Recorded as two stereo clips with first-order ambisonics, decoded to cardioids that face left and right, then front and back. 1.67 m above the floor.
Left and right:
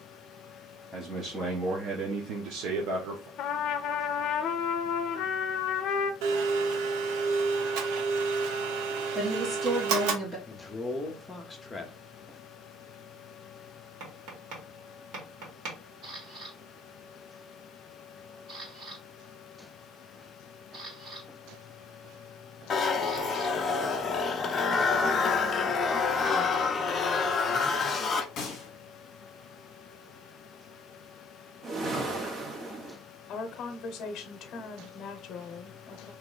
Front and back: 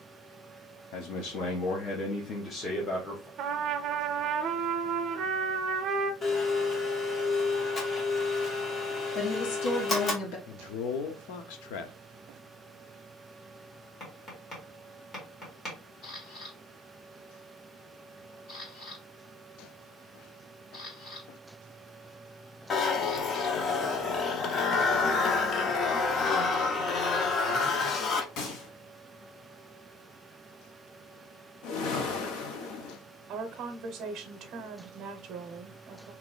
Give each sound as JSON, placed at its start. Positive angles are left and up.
{"t": 0.9, "sound": "a man speaking", "azimuth_deg": -10, "distance_m": 1.0}
{"t": 3.4, "sound": "a trumpet", "azimuth_deg": 130, "distance_m": 0.5}
{"t": 6.2, "sound": "a blender", "azimuth_deg": -70, "distance_m": 0.9}
{"t": 9.2, "sound": "a woman speaking", "azimuth_deg": -10, "distance_m": 1.6}
{"t": 10.5, "sound": "a man speaking", "azimuth_deg": 15, "distance_m": 0.8}
{"t": 14.0, "sound": "tapping", "azimuth_deg": -70, "distance_m": 1.8}
{"t": 16.0, "sound": "a camera shutter", "azimuth_deg": -35, "distance_m": 3.0}
{"t": 22.7, "sound": "a zipper", "azimuth_deg": 40, "distance_m": 0.5}
{"t": 28.4, "sound": "a gunshot", "azimuth_deg": 40, "distance_m": 1.1}
{"t": 31.6, "sound": "a whoosh", "azimuth_deg": -25, "distance_m": 0.8}
{"t": 33.3, "sound": "a woman speaking", "azimuth_deg": 140, "distance_m": 0.6}